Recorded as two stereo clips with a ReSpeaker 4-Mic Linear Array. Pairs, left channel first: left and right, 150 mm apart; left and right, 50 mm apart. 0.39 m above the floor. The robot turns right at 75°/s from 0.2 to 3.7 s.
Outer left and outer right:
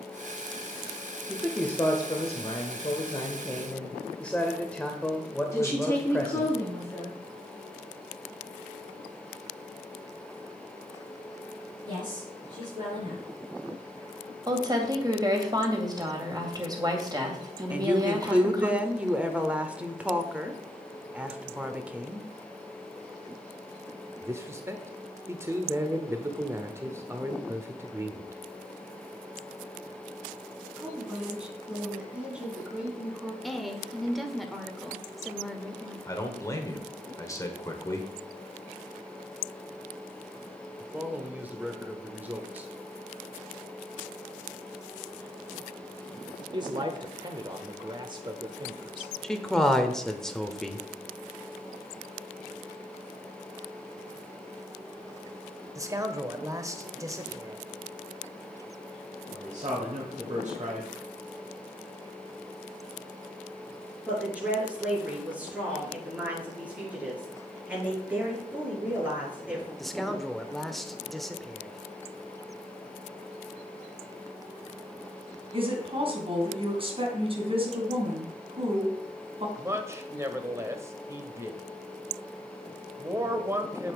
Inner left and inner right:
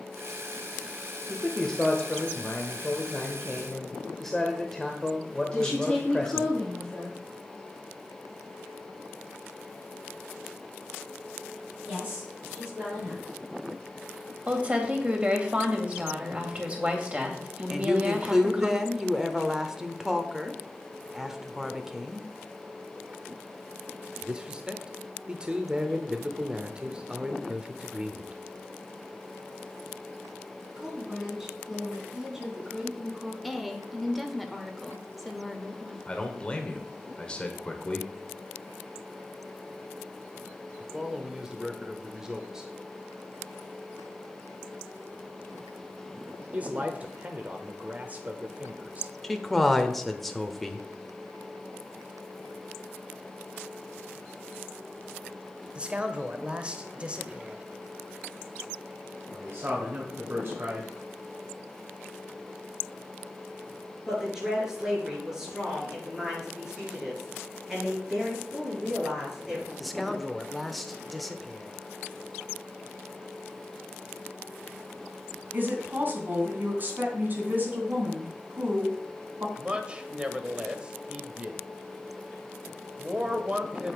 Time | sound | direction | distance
1.3 | a man speaking | 10° right | 1.1 m
5.5 | a woman speaking | 20° left (ahead or behind) | 5 m
11.8 | a woman speaking | 30° right (ahead or behind) | 6 m
14.5 | a woman speaking | 25° right (ahead or behind) | 2.5 m
17.7 | a woman speaking | 10° right (ahead or behind) | 1.0 m
24.2 | a man speaking | 20° right (ahead or behind) | 0.9 m
30.8 | a woman speaking | 10° right (ahead or behind) | 3 m
33.4 | a woman speaking | centre (ahead or behind) | 1.1 m
36.1 | a man speaking | 20° left (ahead or behind) | 1.4 m
40.8 | a man speaking | 10° right (ahead or behind) | 1.3 m
46.5 | a man speaking | 30° right (ahead or behind) | 0.9 m
49.2 | a man speaking | 5° left (ahead or behind) | 0.9 m
55.8 | a man speaking | 20° right (ahead or behind) | 1.2 m
59.3 | a man speaking | 55° right (ahead or behind) | 2.5 m
64.1 | a woman speaking | 10° right (ahead or behind) | 5.5 m
69.8 | a man speaking | centre (ahead or behind) | 0.9 m
75.5 | a woman speaking | 40° right (ahead or behind) | 3 m
79.6 | a man speaking | 20° right (ahead or behind) | 1.3 m